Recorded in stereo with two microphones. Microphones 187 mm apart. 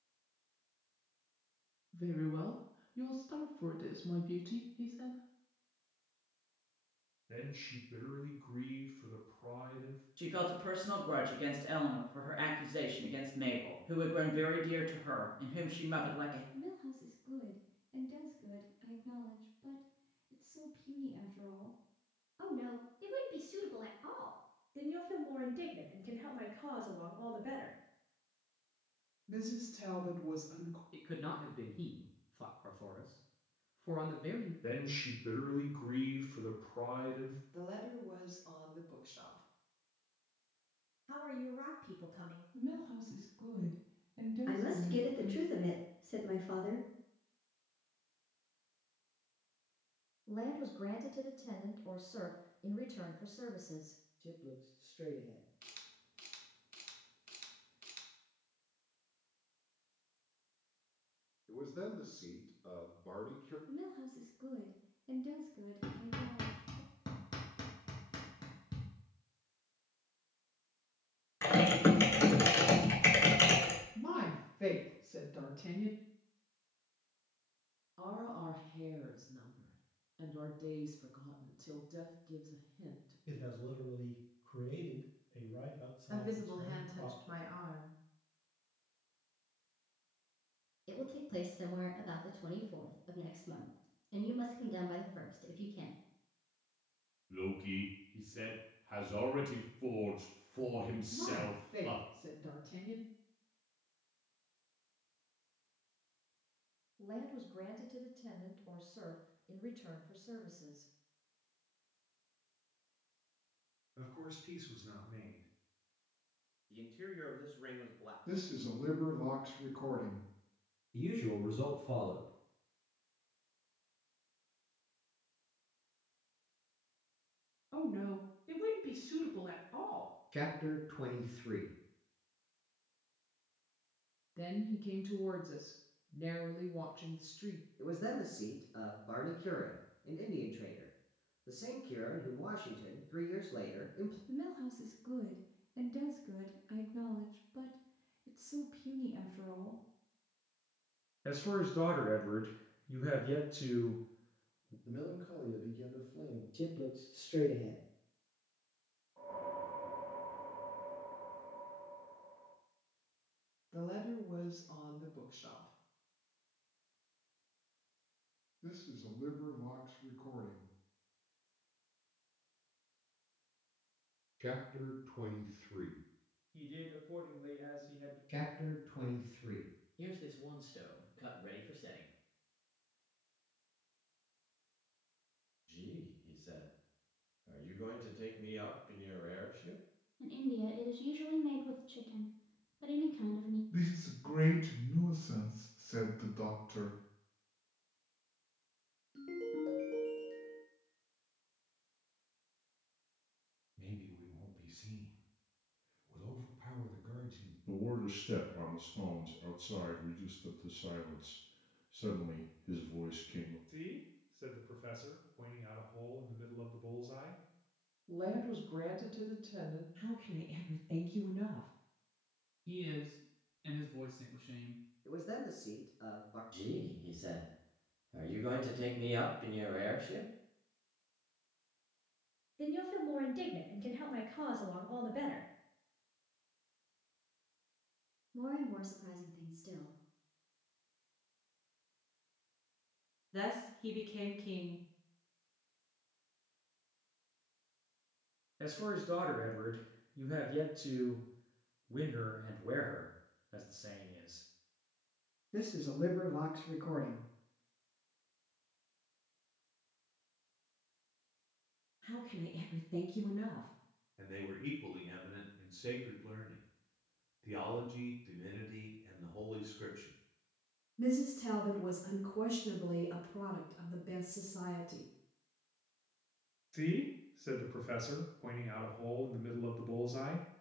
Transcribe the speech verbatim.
Very well. You'll starve for this, my beauty, he said. Then she bitterly grieved for the pride and She felt a personal grudge against Eleanor for her accusation against Mabel, who had grown very dear to her, and whom she mothered like a Mill House is good, and does good, I acknowledge, but it's so puny after all. Oh no, they wouldn't be suitable at all. Then you'll feel more indignant and can help my cause along all the better. Missus Talbot was unqu- It could not have been he, thought Carthoris, for on the very Then she bitterly grieved for the pride and The letter was on the bookshelf. How are your rock people coming? The Mill House is good, and does I must good, get at the and truth of it, said my father. Land was granted to the tenant or serf in return for services. Chip looked straight ahead. It was then the seat of Barty Cur- The Mill House is good, and does good, I acknowledge. My faith, said D'Artagnan. Are our hairs numbered, and our days forgotten till death gives a hint? It has literally created a right outside. A visible hand touched my arm. It will take place somewhere about the twenty-fourth of next month, and you must come down by the first if you can. Loki, he said, has already forged for himself. My faith, a- said D'Artagnan. Land was granted to the tenant or serf in return for services. Of course, peace was not made. The interior of this ring was black. This is a LibriVox recording. The usual result followed. Oh no, they wouldn't be suitable at all. Chapter twenty-three. Then he came towards us, narrowly watching the street. It was then the seat of Barney Curran, an Indian trader, the same Curran whom Washington, three years later, employed. The Mill House is good, and does good, I acknowledge, but it's so puny after all. As for his daughter, Edward, you have yet to... The Melancholia began to flame. Chip looked straight ahead. The letter was on the bookshelf. This is a LibriVox recording. Chapter twenty-three. He did accordingly as he had... Chapter twenty-three. Here's this one stone, cut ready for setting. Gee, he said, are you going to take me up in your airship? In India, it is usually made with chicken, but any kind of meat. This is a great nuisance, said the doctor. Maybe we won't be seen. We'll overpower the guards and... The warder's step on the stones outside reduced them to silence. Suddenly, his voice came. See? Said the professor, pointing out a hole in the middle of the bullseye. Land was granted to the tenant. How can I ever thank you enough? He is, and his voice sank with shame. It was then the seat of Bar- Gee, he said, are you going to take me up in your airship? Then you'll feel more indignant and can help my cause along all the better. More and more surprising things still. Thus he became king. As for his daughter, Edward, you have yet to win her and wear her, as the saying is. This is a LibriVox recording. How can I ever thank you enough? And they were equally eminent in sacred learning, theology, divinity, and the Holy Scripture. Missus Talbot was unquestionably a product of the best society. See? Said the professor, pointing out a hole in the middle of the bullseye.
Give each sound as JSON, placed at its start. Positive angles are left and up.
{"t": 1.9, "sound": "a woman speaking", "side_deg": 10, "distance_m": 1.2}
{"t": 7.3, "sound": "a man speaking", "side_deg": -30, "distance_m": 2.0}
{"t": 10.2, "sound": "a woman speaking", "side_deg": -25, "distance_m": 1.1}
{"t": 16.5, "sound": "a woman speaking", "side_deg": -30, "distance_m": 2.0}
{"t": 22.4, "sound": "a woman speaking", "side_deg": -20, "distance_m": 1.1}
{"t": 24.8, "sound": "a woman speaking", "side_deg": -15, "distance_m": 1.5}
{"t": 29.3, "sound": "a woman speaking", "side_deg": -15, "distance_m": 1.6}
{"t": 30.9, "sound": "a man speaking", "side_deg": 5, "distance_m": 1.3}
{"t": 34.6, "sound": "a man speaking", "side_deg": 25, "distance_m": 1.4}
{"t": 37.5, "sound": "a woman speaking", "side_deg": -5, "distance_m": 2.5}
{"t": 41.1, "sound": "a woman speaking", "side_deg": -45, "distance_m": 1.7}
{"t": 42.5, "sound": "a woman speaking", "side_deg": -25, "distance_m": 2.0}
{"t": 44.5, "sound": "a woman speaking", "side_deg": 5, "distance_m": 1.6}
{"t": 50.3, "sound": "a woman speaking", "side_deg": 15, "distance_m": 1.0}
{"t": 54.2, "sound": "a man speaking", "side_deg": 15, "distance_m": 1.2}
{"t": 55.6, "sound": "a camera shutter", "side_deg": -55, "distance_m": 0.6}
{"t": 61.5, "sound": "a man speaking", "side_deg": 5, "distance_m": 1.7}
{"t": 63.7, "sound": "a woman speaking", "side_deg": -25, "distance_m": 1.2}
{"t": 65.8, "sound": "hammering", "side_deg": 25, "distance_m": 1.2}
{"t": 71.4, "sound": "typing on a keyboard", "side_deg": 15, "distance_m": 0.6}
{"t": 74.0, "sound": "a woman speaking", "side_deg": 0, "distance_m": 2.5}
{"t": 78.0, "sound": "a woman speaking", "side_deg": -25, "distance_m": 1.1}
{"t": 83.3, "sound": "a man speaking", "side_deg": 30, "distance_m": 2.0}
{"t": 86.1, "sound": "a woman speaking", "side_deg": -20, "distance_m": 1.0}
{"t": 90.9, "sound": "a woman speaking", "side_deg": 25, "distance_m": 1.5}
{"t": 97.3, "sound": "a man speaking", "side_deg": -5, "distance_m": 2.0}
{"t": 101.1, "sound": "a woman speaking", "side_deg": -30, "distance_m": 2.0}
{"t": 107.0, "sound": "a woman speaking", "side_deg": 0, "distance_m": 1.5}
{"t": 114.0, "sound": "a man speaking", "side_deg": -20, "distance_m": 1.6}
{"t": 116.7, "sound": "a man speaking", "side_deg": 5, "distance_m": 1.5}
{"t": 118.3, "sound": "a man speaking", "side_deg": 0, "distance_m": 2.0}
{"t": 120.9, "sound": "a man speaking", "side_deg": 45, "distance_m": 2.0}
{"t": 127.7, "sound": "a woman speaking", "side_deg": 15, "distance_m": 1.4}
{"t": 130.3, "sound": "a man speaking", "side_deg": -5, "distance_m": 1.2}
{"t": 134.4, "sound": "a woman speaking", "side_deg": 15, "distance_m": 1.1}
{"t": 137.8, "sound": "a man speaking", "side_deg": 20, "distance_m": 1.1}
{"t": 144.3, "sound": "a woman speaking", "side_deg": -20, "distance_m": 1.1}
{"t": 151.2, "sound": "a man speaking", "side_deg": 15, "distance_m": 1.1}
{"t": 154.8, "sound": "a man speaking", "side_deg": 10, "distance_m": 2.0}
{"t": 156.5, "sound": "a man speaking", "side_deg": 30, "distance_m": 1.9}
{"t": 159.2, "sound": "a whoosh", "side_deg": 0, "distance_m": 2.5}
{"t": 163.7, "sound": "a woman speaking", "side_deg": 15, "distance_m": 1.6}
{"t": 168.6, "sound": "a man speaking", "side_deg": 15, "distance_m": 1.7}
{"t": 174.4, "sound": "a man speaking", "side_deg": -35, "distance_m": 1.5}
{"t": 176.5, "sound": "a man speaking", "side_deg": -40, "distance_m": 1.6}
{"t": 178.3, "sound": "a man speaking", "side_deg": 30, "distance_m": 2.0}
{"t": 180.0, "sound": "a man speaking", "side_deg": 30, "distance_m": 1.4}
{"t": 185.7, "sound": "a man speaking", "side_deg": 10, "distance_m": 2.0}
{"t": 190.2, "sound": "a woman speaking", "side_deg": 30, "distance_m": 1.1}
{"t": 193.7, "sound": "a man speaking", "side_deg": 10, "distance_m": 1.7}
{"t": 199.2, "sound": "a ringtone", "side_deg": -5, "distance_m": 1.3}
{"t": 203.8, "sound": "a man speaking", "side_deg": -30, "distance_m": 1.8}
{"t": 207.7, "sound": "a man speaking", "side_deg": 40, "distance_m": 2.0}
{"t": 213.7, "sound": "a man speaking", "side_deg": -30, "distance_m": 1.4}
{"t": 218.1, "sound": "a woman speaking", "side_deg": -30, "distance_m": 1.1}
{"t": 219.9, "sound": "a woman speaking", "side_deg": -35, "distance_m": 1.9}
{"t": 222.7, "sound": "a man speaking", "side_deg": -30, "distance_m": 2.5}
{"t": 225.1, "sound": "a man speaking", "side_deg": 20, "distance_m": 1.1}
{"t": 226.5, "sound": "a man speaking", "side_deg": -30, "distance_m": 1.3}
{"t": 232.6, "sound": "a woman speaking", "side_deg": 0, "distance_m": 1.5}
{"t": 238.3, "sound": "a woman speaking", "side_deg": -20, "distance_m": 1.2}
{"t": 243.3, "sound": "a woman speaking", "side_deg": 0, "distance_m": 1.8}
{"t": 248.6, "sound": "a man speaking", "side_deg": -25, "distance_m": 1.1}
{"t": 255.5, "sound": "a man speaking", "side_deg": 10, "distance_m": 1.3}
{"t": 262.0, "sound": "a woman speaking", "side_deg": 20, "distance_m": 1.3}
{"t": 264.2, "sound": "a man speaking", "side_deg": -20, "distance_m": 2.0}
{"t": 271.0, "sound": "a woman speaking", "side_deg": 15, "distance_m": 1.6}
{"t": 276.7, "sound": "a man speaking", "side_deg": 0, "distance_m": 1.4}